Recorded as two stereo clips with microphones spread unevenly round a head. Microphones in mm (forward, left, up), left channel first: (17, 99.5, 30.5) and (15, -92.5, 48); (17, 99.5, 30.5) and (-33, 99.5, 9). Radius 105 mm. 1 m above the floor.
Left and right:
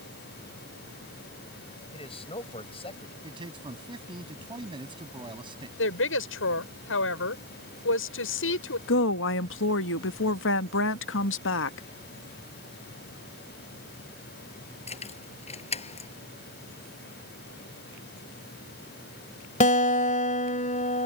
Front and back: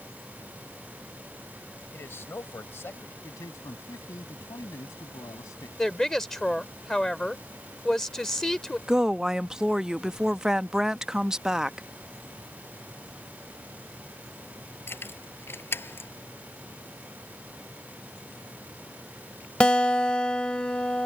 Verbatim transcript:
It is slow for a second. It takes from fifteen to twenty minutes to boil a steak. Their biggest chore, however, was to see to it. Go, I implore you, before Van Brandt comes back.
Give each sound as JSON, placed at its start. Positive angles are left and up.
{"t": 1.9, "sound": "a man speaking", "azimuth_deg": 30}
{"t": 3.2, "sound": "a man speaking", "azimuth_deg": -25}
{"t": 5.8, "sound": "a woman speaking", "azimuth_deg": 75}
{"t": 8.9, "sound": "a woman speaking", "azimuth_deg": 105}
{"t": 14.9, "sound": "keys jangling", "azimuth_deg": 30}
{"t": 19.6, "sound": "a guitar", "azimuth_deg": 40}